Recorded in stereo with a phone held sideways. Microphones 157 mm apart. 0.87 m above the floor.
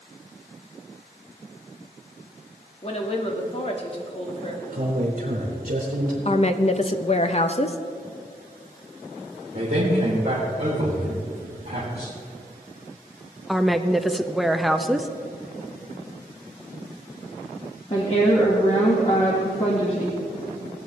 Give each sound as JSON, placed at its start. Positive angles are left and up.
{"t": 2.8, "sound": "a woman speaking", "side_deg": 40, "distance_m": 1.6}
{"t": 4.7, "sound": "a man speaking", "side_deg": -65, "distance_m": 3.5}
{"t": 6.2, "sound": "a woman speaking", "side_deg": 40, "distance_m": 0.6}
{"t": 9.5, "sound": "a man speaking", "side_deg": -40, "distance_m": 3.0}
{"t": 13.5, "sound": "a woman speaking", "side_deg": 0, "distance_m": 0.5}
{"t": 17.9, "sound": "a woman speaking", "side_deg": 35, "distance_m": 1.4}